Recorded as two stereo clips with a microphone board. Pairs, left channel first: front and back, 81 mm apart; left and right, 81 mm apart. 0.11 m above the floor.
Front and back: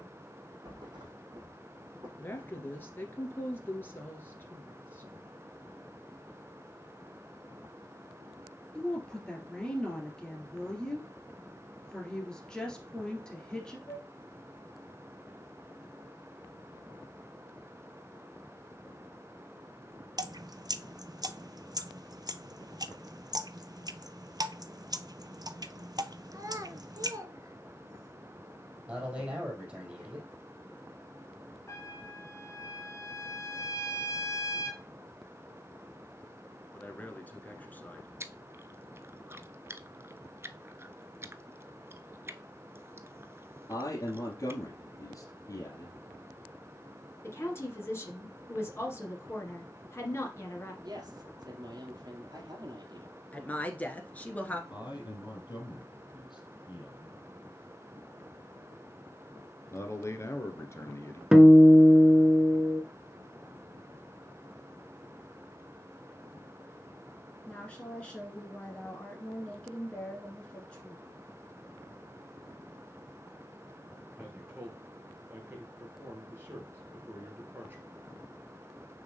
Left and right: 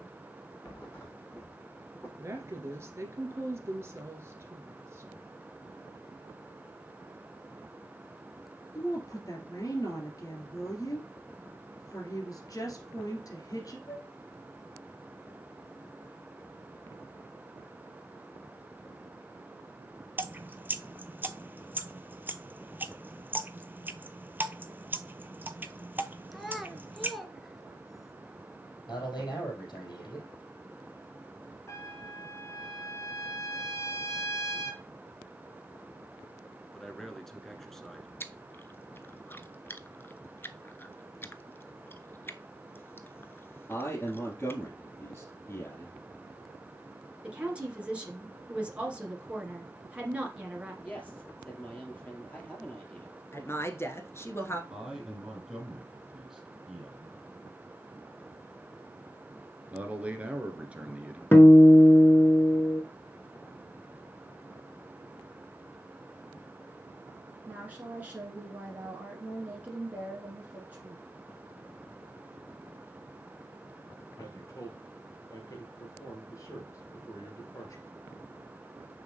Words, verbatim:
And after this, they composed themselves to rest. You won't put that rein on again, will you? For he was just going to hitch it. Not a late hour of return, you idiot. But I rarely took exercise. I am Montgomery. Yeah. The county physician, who was also the coroner, had not yet arrived. Yes, said my young friend, I have an idea. At my death, she will have... I am Montgomery. Yeah. Not a late hour of return, the idiot. Now shall I show thee why thou art more naked and bare than the fig tree. Had you told me, I could have performed the service before your departure.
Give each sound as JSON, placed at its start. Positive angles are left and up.
{"t": 0.6, "sound": "a thud", "azimuth_deg": 155, "distance_m": 3.0}
{"t": 2.2, "sound": "a woman speaking", "azimuth_deg": -55, "distance_m": 2.0}
{"t": 8.8, "sound": "a woman speaking", "azimuth_deg": 75, "distance_m": 2.0}
{"t": 13.9, "sound": "a flute", "azimuth_deg": 55, "distance_m": 1.3}
{"t": 20.2, "sound": "dripping", "azimuth_deg": -155, "distance_m": 0.5}
{"t": 26.3, "sound": "a child speaking", "azimuth_deg": 180, "distance_m": 0.8}
{"t": 28.9, "sound": "a man speaking", "azimuth_deg": 110, "distance_m": 3.5}
{"t": 31.7, "sound": "a trumpet", "azimuth_deg": 45, "distance_m": 1.4}
{"t": 36.7, "sound": "a man speaking", "azimuth_deg": 10, "distance_m": 1.1}
{"t": 38.2, "sound": "chewing", "azimuth_deg": 135, "distance_m": 0.6}
{"t": 43.7, "sound": "a man speaking", "azimuth_deg": 25, "distance_m": 1.8}
{"t": 47.2, "sound": "a woman speaking", "azimuth_deg": -25, "distance_m": 2.0}
{"t": 50.8, "sound": "a woman speaking", "azimuth_deg": 155, "distance_m": 2.5}
{"t": 53.3, "sound": "a woman speaking", "azimuth_deg": 55, "distance_m": 1.3}
{"t": 54.7, "sound": "a man speaking", "azimuth_deg": -5, "distance_m": 3.5}
{"t": 59.7, "sound": "a man speaking", "azimuth_deg": -30, "distance_m": 1.4}
{"t": 61.3, "sound": "a guitar", "azimuth_deg": 100, "distance_m": 0.9}
{"t": 67.5, "sound": "a woman speaking", "azimuth_deg": -55, "distance_m": 1.3}
{"t": 74.2, "sound": "a man speaking", "azimuth_deg": 120, "distance_m": 2.5}